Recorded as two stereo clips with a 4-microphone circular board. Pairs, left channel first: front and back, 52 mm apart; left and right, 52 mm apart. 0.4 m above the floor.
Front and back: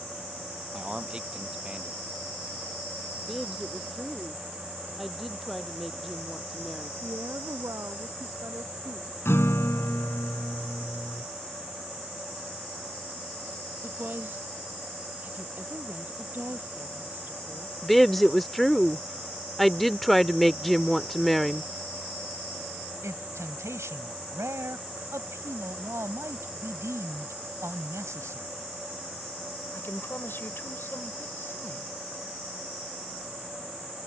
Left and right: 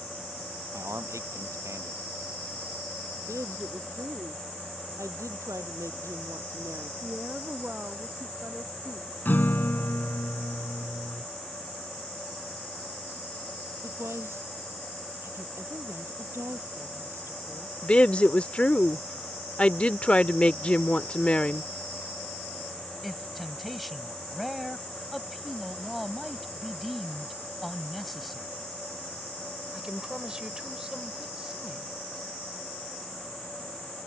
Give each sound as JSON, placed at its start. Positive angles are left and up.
{"t": 0.7, "sound": "a man speaking", "azimuth_deg": -110}
{"t": 3.2, "sound": "a woman speaking", "azimuth_deg": -90}
{"t": 7.0, "sound": "a woman speaking", "azimuth_deg": -155}
{"t": 9.2, "sound": "a guitar", "azimuth_deg": 35}
{"t": 13.8, "sound": "a woman speaking", "azimuth_deg": -125}
{"t": 17.8, "sound": "a woman speaking", "azimuth_deg": 85}
{"t": 23.0, "sound": "a man speaking", "azimuth_deg": 180}
{"t": 29.7, "sound": "a woman speaking", "azimuth_deg": -20}